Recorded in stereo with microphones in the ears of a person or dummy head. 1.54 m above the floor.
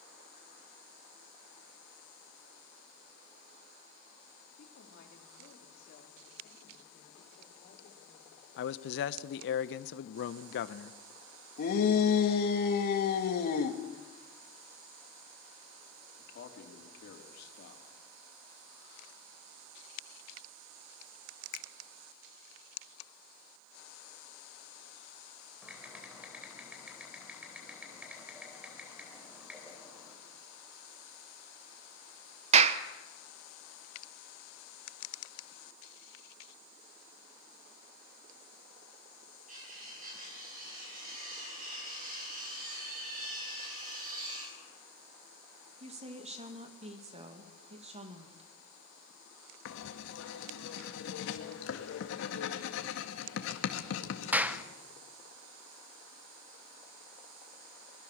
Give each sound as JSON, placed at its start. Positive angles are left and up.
{"t": 4.6, "sound": "a woman speaking", "side_deg": 55, "distance_m": 3.5}
{"t": 8.6, "sound": "a man speaking", "side_deg": 70, "distance_m": 1.0}
{"t": 11.6, "sound": "a shout", "side_deg": 55, "distance_m": 2.0}
{"t": 16.2, "sound": "a man speaking", "side_deg": 60, "distance_m": 3.5}
{"t": 21.5, "sound": "a finger snap", "side_deg": 65, "distance_m": 0.9}
{"t": 25.6, "sound": "typing on a keyboard", "side_deg": -5, "distance_m": 4.0}
{"t": 32.5, "sound": "a clap", "side_deg": -35, "distance_m": 1.0}
{"t": 39.5, "sound": "cutlery clinking", "side_deg": -45, "distance_m": 7.0}
{"t": 45.8, "sound": "a woman speaking", "side_deg": -35, "distance_m": 2.0}
{"t": 49.6, "sound": "writing", "side_deg": 70, "distance_m": 1.9}
{"t": 54.3, "sound": "a clap", "side_deg": -10, "distance_m": 0.8}